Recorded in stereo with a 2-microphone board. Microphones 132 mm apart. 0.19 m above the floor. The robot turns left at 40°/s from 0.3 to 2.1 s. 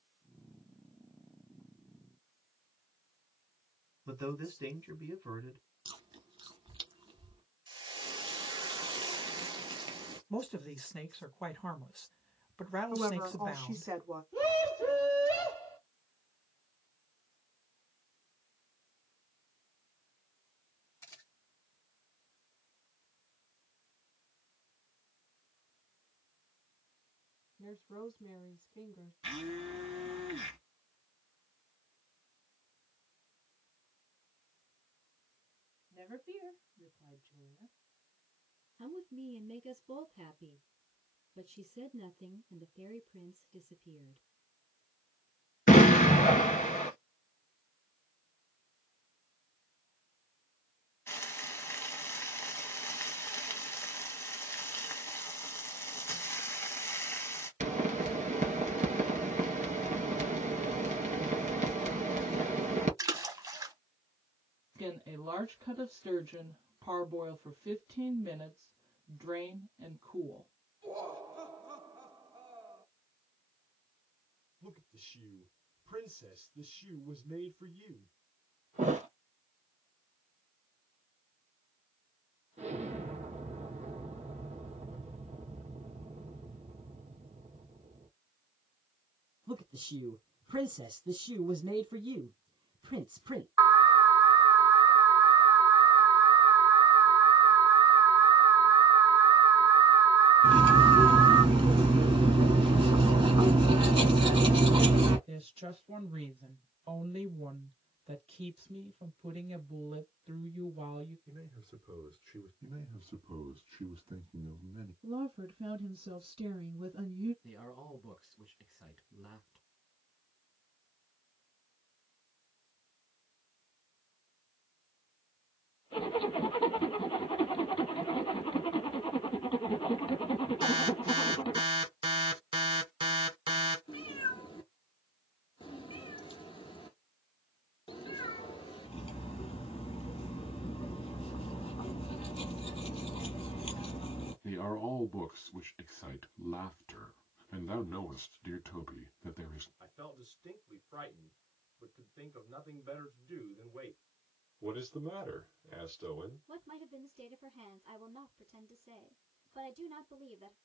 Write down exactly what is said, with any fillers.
But though this danger be averted, most of these snakes are quite harmless, but rattlesnakes abound. All she said was, There's Rosemary's fingers. Never fear, replied Julia. Come with me and make us both happy. But she said nothing, and the fairy prince disappeared. A large cut of sturgeon, parboil for fifteen minutes, drain and cool. Look at the shoe. Princess, the shoe was made for you. Look at the shoe. Princess, the shoe was made for you. Prince, Prince. There's just one reason, only one, that keeps me from putting a bullet through you while you... You may have supposed she was... You may have supposed she was thinking of many... Lawford found himself staring with unusual... They are all books which excite laughter. They are all books which excite laughter, and thou knowest, dear Toby, that there is... I felt distinctly frightened, but could think of nothing better to do than wait. What is the matter? Asked Owen. What might have been the state of her hands I will not pretend to say, but I do not believe that...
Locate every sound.
4.1 s a man speaking: 30° right (ahead or behind), 2.5 m
5.8 s chewing: 40° right (ahead or behind), 0.7 m
7.7 s frying: 35° right (ahead or behind), 0.5 m
10.3 s a man speaking: 5° left (ahead or behind), 1.0 m
12.9 s a woman speaking: 20° right (ahead or behind), 1.2 m
14.3 s a scream: 25° left (ahead or behind), 1.7 m
21.0 s a camera shutter: 20° left (ahead or behind), 1.3 m
27.6 s a woman speaking: 35° left (ahead or behind), 1.7 m
29.2 s a blender: 45° right (ahead or behind), 2 m
35.9 s a woman speaking: 20° right (ahead or behind), 1.3 m
38.8 s a woman speaking: 55° right (ahead or behind), 1.9 m
45.7 s an explosion: 75° left (ahead or behind), 0.6 m
51.1 s frying: 20° left (ahead or behind), 0.5 m
57.6 s a pop: 65° right (ahead or behind), 1.6 m
63.0 s a splash: 25° right (ahead or behind), 0.8 m
64.8 s a woman speaking: 30° right (ahead or behind), 1.2 m
70.8 s laughter: 30° right (ahead or behind), 2.5 m
74.6 s a man speaking: 45° right (ahead or behind), 2.5 m
78.8 s a thud: 70° right (ahead or behind), 1.4 m
82.6 s an explosion: 60° right (ahead or behind), 1.1 m
89.5 s a man speaking: 40° right (ahead or behind), 1.2 m
93.6 s an alarm: 30° right (ahead or behind), 1.0 m
100.4 s cutlery clinking: 40° right (ahead or behind), 1.2 m
105.3 s a woman speaking: 45° right (ahead or behind), 2 m
111.3 s a man speaking: 35° right (ahead or behind), 2 m
112.6 s a man speaking: 40° right (ahead or behind), 2 m
115.0 s a woman speaking: 40° right (ahead or behind), 2 m
117.4 s a man speaking: centre (ahead or behind), 1.6 m
125.9 s a zipper: 40° left (ahead or behind), 0.7 m
130.6 s an alarm: 40° right (ahead or behind), 1.4 m
133.9 s a cat meowing: 40° left (ahead or behind), 0.7 m
138.8 s cutlery clinking: 50° left (ahead or behind), 1.0 m
144.4 s a man speaking: 20° left (ahead or behind), 1.2 m
149.8 s a man speaking: 30° right (ahead or behind), 2.5 m
154.6 s a man speaking: 25° right (ahead or behind), 1.8 m
156.5 s a woman speaking: 50° right (ahead or behind), 2 m